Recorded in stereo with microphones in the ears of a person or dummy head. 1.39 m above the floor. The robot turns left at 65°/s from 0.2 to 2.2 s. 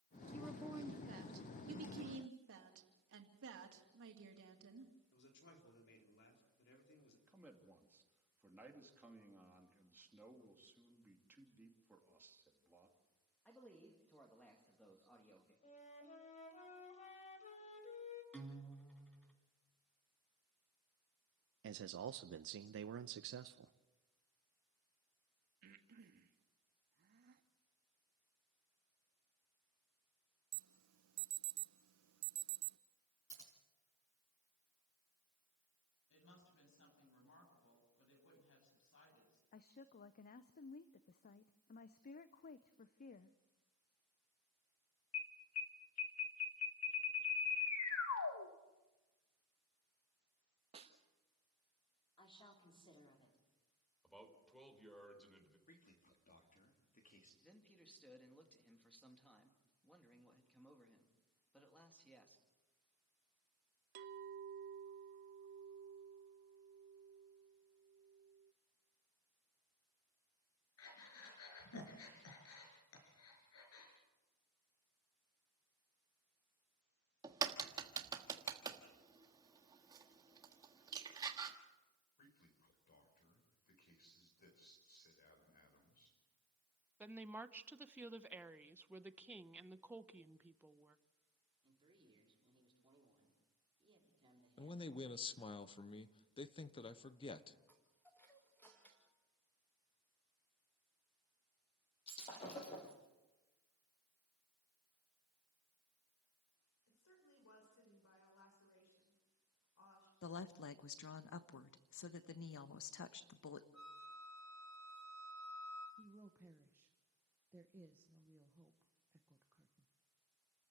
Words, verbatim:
You were born fat. You became fat. And fat, my dear Danton. It was a trifle that made him laugh, but everything was... Come at once, for night is coming on, and snow will soon be too deep for us, said Blot. I believe, toward the last of those audio... As has also been seen, they were unsuccessful. It must have been something remarkable, but it wouldn't have subsided. I shook like an aspen leaf at the sight, and my spirit quaked for fear. I shall consider of it. About twelve yards in advance. Briefly put, Doctor, the case. Then Peter stood and looked at him for some time, wondering what had come over him. But at last he asked, Then they marched to the field of Ares, where the king and the Colchian people were. In three years, when he was twenty-one, he had become the... And when they win a smile from me, they think that I forget. It certainly was hidden by a laceration. Uh, the left leg was drawn upward, so that the knee almost touched the bullet. He will perish. There is no real hope, echoed Carton.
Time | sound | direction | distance
0.3 | a woman speaking | 10° left | 2.5 m
5.1 | a man speaking | 60° left (ahead or behind) | 4 m
7.3 | a man speaking | 10° right (ahead or behind) | 3 m
13.4 | a man speaking | 5° left (ahead or behind) | 2 m
15.6 | a flute | 35° left (ahead or behind) | 3 m
18.3 | a guitar | 5° left (ahead or behind) | 2.5 m
21.6 | a man speaking | 60° right (ahead or behind) | 0.6 m
25.6 | breathing | 50° right (ahead or behind) | 1.2 m
30.5 | an alarm | 85° right | 0.9 m
33.3 | scissors | 15° left (ahead or behind) | 4.5 m
36.1 | a woman speaking | 70° left (ahead or behind) | 8 m
39.5 | a woman speaking | 45° left (ahead or behind) | 0.6 m
45.1 | an alarm | 80° left | 1.5 m
50.7 | a snare drum | 30° right (ahead or behind) | 1.6 m
52.2 | a woman speaking | 20° left (ahead or behind) | 3.5 m
54.0 | a man speaking | centre (ahead or behind) | 4.5 m
55.7 | a man speaking | 45° left (ahead or behind) | 3.5 m
57.4 | a man speaking | 5° left (ahead or behind) | 2.5 m
64.0 | a clink | 55° right (ahead or behind) | 0.9 m
70.8 | breathing | 75° left (ahead or behind) | 4.5 m
77.2 | a crack | 20° right (ahead or behind) | 1.5 m
82.2 | a man speaking | 45° left (ahead or behind) | 4.5 m
87.0 | a woman speaking | 10° right (ahead or behind) | 0.8 m
91.6 | a man speaking | 25° right (ahead or behind) | 4 m
94.6 | a man speaking | 25° left (ahead or behind) | 0.8 m
97.7 | a chime | 10° left (ahead or behind) | 2 m
102.1 | breaking glass | 25° left (ahead or behind) | 6.5 m
106.9 | a woman speaking | 80° left | 5.5 m
110.2 | a woman speaking | 65° left (ahead or behind) | 1.1 m
113.7 | a flute | 80° left | 3 m
116.0 | a woman speaking | 15° right (ahead or behind) | 1.1 m